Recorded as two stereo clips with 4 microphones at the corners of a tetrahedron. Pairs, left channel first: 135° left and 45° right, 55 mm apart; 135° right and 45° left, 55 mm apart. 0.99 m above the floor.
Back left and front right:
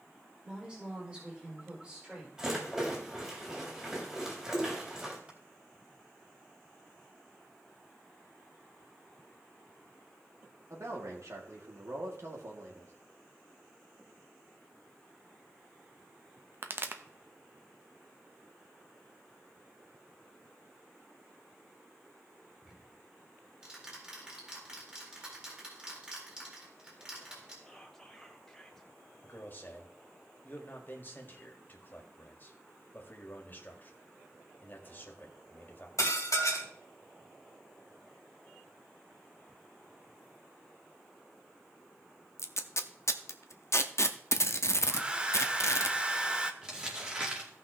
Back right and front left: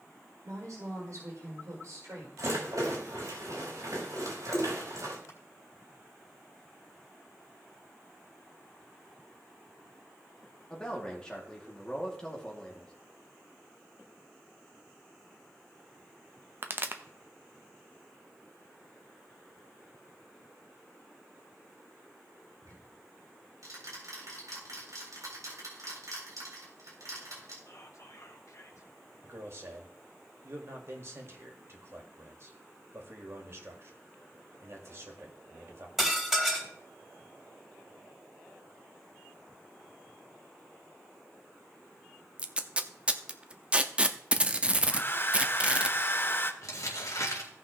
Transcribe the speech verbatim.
Not as long as we can look straight. A bell rang sharply from the row of telephone labels. The girl said, "You have not been sent here to collect rents, but for your own destruction." And that the serpent made a vow.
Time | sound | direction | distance
0.4 | a woman speaking | 25° left | 4 m
2.4 | a rattle | 30° left | 4 m
5.3 | crushing | 110° right | 4 m
10.7 | a man speaking | 60° right | 2.5 m
16.6 | a pop | 5° right | 0.8 m
22.6 | ticking | 30° left | 4 m
27.7 | whispering | 140° right | 1.7 m
29.2 | a man speaking | 85° left | 1.8 m
36.0 | dishes clattering | 130° left | 2 m
42.4 | tape being pulled | 115° left | 0.7 m
44.9 | a hair dryer | 110° right | 0.8 m
46.6 | crumpling | 115° right | 2 m